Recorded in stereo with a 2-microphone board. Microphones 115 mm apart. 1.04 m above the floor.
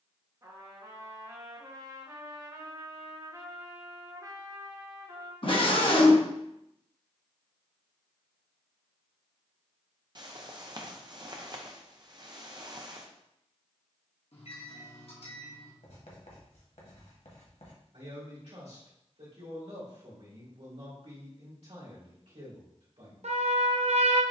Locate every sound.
0.4 s a trumpet: 30° right (ahead or behind), 0.6 m
5.4 s a scream: 50° left (ahead or behind), 1.1 m
10.2 s a whoosh: 40° right (ahead or behind), 0.5 m
14.3 s a microwave: 60° left (ahead or behind), 1.1 m
15.8 s writing: 75° left (ahead or behind), 1.2 m
17.9 s a man speaking: 70° right (ahead or behind), 2 m
23.2 s a trumpet: 75° right (ahead or behind), 0.5 m